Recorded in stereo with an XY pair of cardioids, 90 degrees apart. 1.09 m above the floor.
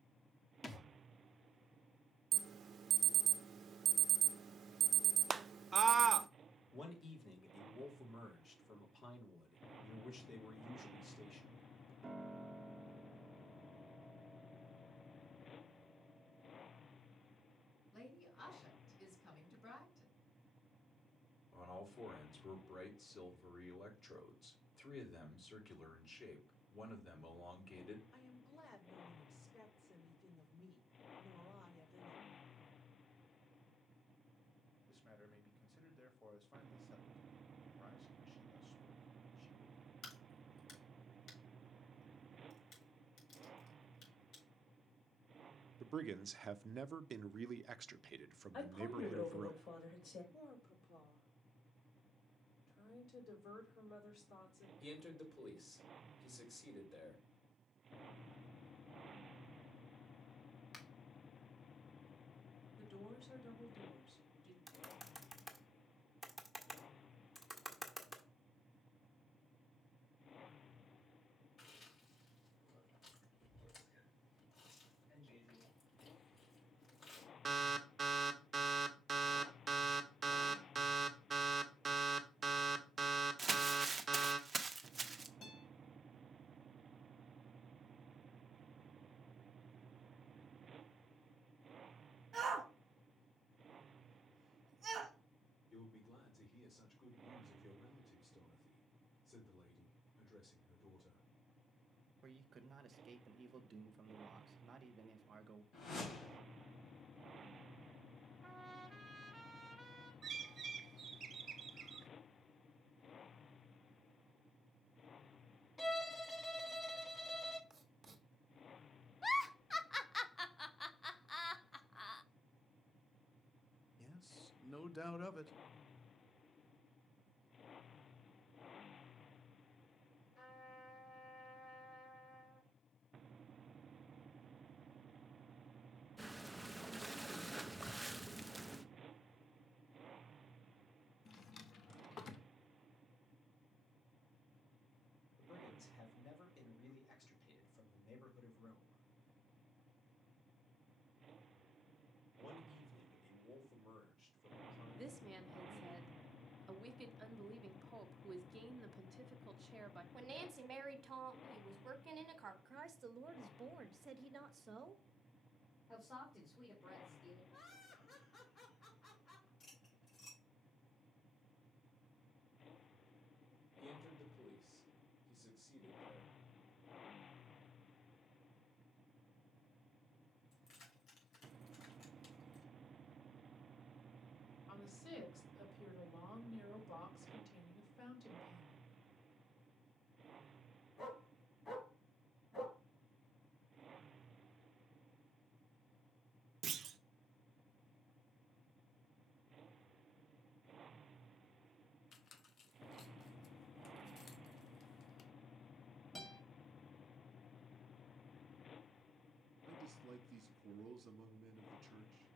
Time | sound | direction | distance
0.6 | a thud | 25° left | 1.1 m
2.3 | an alarm | 60° right | 0.7 m
5.3 | a scream | 35° right | 0.7 m
6.7 | a man speaking | 45° left | 2.5 m
12.0 | a piano | 30° right | 0.9 m
17.9 | a woman speaking | 35° left | 5 m
21.5 | a man speaking | 40° left | 3 m
28.1 | a woman speaking | 45° left | 2.5 m
34.9 | a man speaking | 15° left | 2.5 m
40.0 | a crack | 65° left | 5 m
45.8 | a man speaking | 50° right | 0.6 m
48.5 | a woman speaking | 65° left | 3.5 m
50.3 | a woman speaking | 65° left | 3 m
54.8 | a man speaking | 35° left | 3.5 m
60.7 | a finger snap | 40° left | 2.5 m
62.8 | a woman speaking | 35° left | 3.5 m
64.7 | typing on a keyboard | 5° right | 1.6 m
71.6 | chewing | 50° left | 4.5 m
77.5 | an alarm | 35° right | 1.2 m
83.4 | crumpling | 30° right | 0.9 m
85.4 | a guitar | 55° left | 4 m
92.3 | a shout | 60° right | 1.2 m
95.7 | a man speaking | 40° left | 3.5 m
102.2 | a man speaking | 55° right | 1.0 m
105.7 | a whoosh | 65° left | 4 m
108.4 | a trumpet | 5° right | 1.5 m
110.2 | a bird | 60° right | 0.7 m
115.8 | a violin | 15° left | 1.1 m
117.7 | writing | 30° right | 1.5 m
119.2 | a giggle | 20° left | 0.5 m
124.0 | a man speaking | 10° left | 0.8 m
130.3 | a trumpet | 35° left | 5 m
136.2 | breathing | 10° right | 0.6 m
141.2 | a drawer | 60° left | 0.9 m
145.4 | a man speaking | 50° left | 3.5 m
152.4 | a man speaking | 55° left | 4 m
154.9 | a woman speaking | 20° right | 1.3 m
160.1 | a woman speaking | 55° right | 1.5 m
162.7 | a woman speaking | 50° right | 1.0 m
165.9 | a woman speaking | 30° left | 3 m
167.5 | laughter | 40° left | 4.5 m
169.6 | cutlery clinking | 55° left | 4 m
173.8 | a man speaking | 20° left | 2.5 m
180.5 | keys jangling | 65° left | 3.5 m
184.7 | a woman speaking | 55° left | 3 m
191.0 | a dog barking | 30° left | 4 m
196.6 | a clunk | 60° right | 0.6 m
202.1 | a squeak | 60° left | 0.8 m
206.2 | a guitar | 20° left | 2.5 m
209.7 | a man speaking | 65° right | 1.4 m